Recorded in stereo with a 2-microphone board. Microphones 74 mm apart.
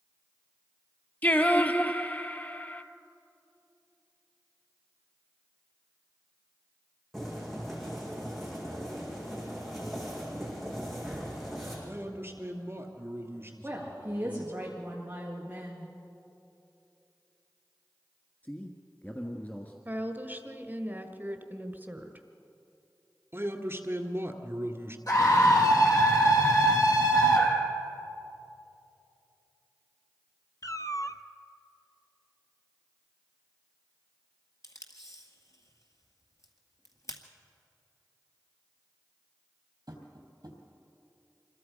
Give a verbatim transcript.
You. I understand not your illusions. Well, he is a bright one, my old man. See? The other movie's all childishly inaccurate and absurd. I understand not your illusions.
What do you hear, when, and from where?
1.2 s singing: 25° left (ahead or behind), 0.9 m
7.1 s boiling: 5° left (ahead or behind), 6.5 m
11.8 s a man speaking: 30° right (ahead or behind), 3 m
13.6 s a woman speaking: 20° right (ahead or behind), 7.5 m
18.4 s a man speaking: 20° left (ahead or behind), 1.5 m
19.9 s a woman speaking: 25° right (ahead or behind), 1.7 m
23.3 s a man speaking: 30° right (ahead or behind), 1.6 m
25.1 s a scream: 50° left (ahead or behind), 3.5 m
30.6 s a cat meowing: 50° left (ahead or behind), 0.7 m
34.6 s tape being pulled: 50° left (ahead or behind), 1.9 m
39.9 s tapping: 60° right (ahead or behind), 4 m